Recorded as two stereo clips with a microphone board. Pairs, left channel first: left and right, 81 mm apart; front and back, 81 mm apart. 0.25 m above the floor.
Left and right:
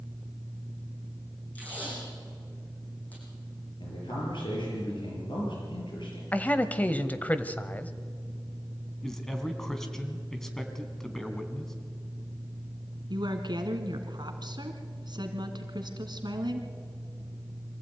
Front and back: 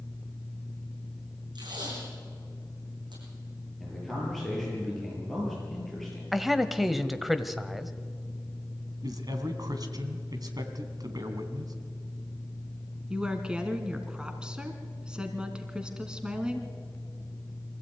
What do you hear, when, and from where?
1.6 s tape being pulled: 160° left, 9.5 m
3.8 s a man speaking: 90° left, 7 m
6.3 s a man speaking: 95° left, 0.9 m
9.0 s a man speaking: 175° left, 2.5 m
13.1 s a woman speaking: 100° right, 2 m